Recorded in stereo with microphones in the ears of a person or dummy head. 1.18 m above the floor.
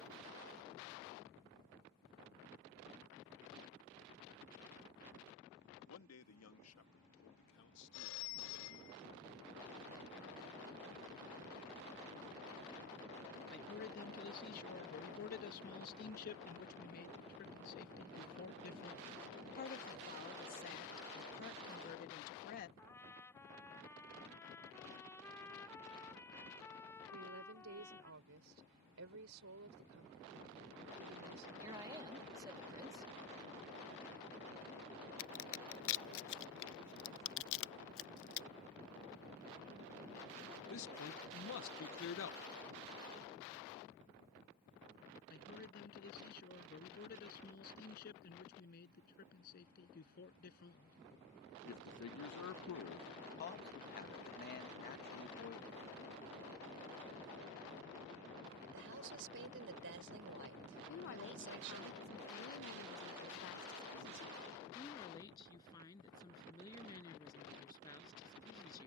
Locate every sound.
5.9 s a man speaking: 70° left (ahead or behind); by 8.9 s 40° left (ahead or behind)
7.9 s a phone ringing: 80° left
13.5 s a man speaking: 50° left (ahead or behind)
19.5 s a woman speaking: 45° left (ahead or behind)
22.8 s a trumpet: 10° left (ahead or behind)
27.1 s a woman speaking: 80° right
31.6 s a woman speaking: 20° right (ahead or behind)
35.2 s a crack: 60° left (ahead or behind)
40.7 s a man speaking: 65° left (ahead or behind)
45.3 s a man speaking: 50° left (ahead or behind)
51.6 s a man speaking: 85° left
53.4 s a man speaking: 50° left (ahead or behind)
58.7 s a woman speaking: 70° right (ahead or behind)
60.9 s a woman speaking: 60° left (ahead or behind)
64.8 s a woman speaking: 20° left (ahead or behind)